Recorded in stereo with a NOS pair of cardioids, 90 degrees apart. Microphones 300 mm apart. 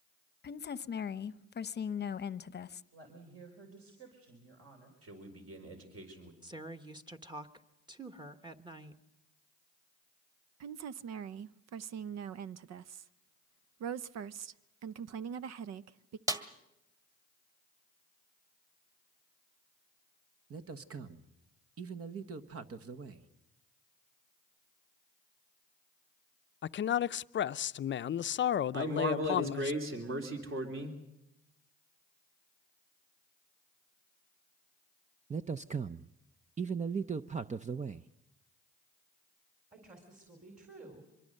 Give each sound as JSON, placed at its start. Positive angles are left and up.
{"t": 0.4, "sound": "a woman speaking", "azimuth_deg": 35, "distance_m": 0.9}
{"t": 2.9, "sound": "a woman speaking", "azimuth_deg": -55, "distance_m": 4.5}
{"t": 5.0, "sound": "a man speaking", "azimuth_deg": -55, "distance_m": 4.5}
{"t": 6.4, "sound": "a woman speaking", "azimuth_deg": -15, "distance_m": 1.3}
{"t": 10.6, "sound": "a woman speaking", "azimuth_deg": -65, "distance_m": 0.7}
{"t": 16.3, "sound": "a snare drum", "azimuth_deg": -15, "distance_m": 1.9}
{"t": 20.5, "sound": "a man speaking", "azimuth_deg": -55, "distance_m": 1.5}
{"t": 26.6, "sound": "a man speaking", "azimuth_deg": 45, "distance_m": 0.6}
{"t": 28.7, "sound": "a man speaking", "azimuth_deg": -45, "distance_m": 3.5}
{"t": 35.3, "sound": "a man speaking", "azimuth_deg": -25, "distance_m": 0.5}
{"t": 39.7, "sound": "a woman speaking", "azimuth_deg": -30, "distance_m": 4.0}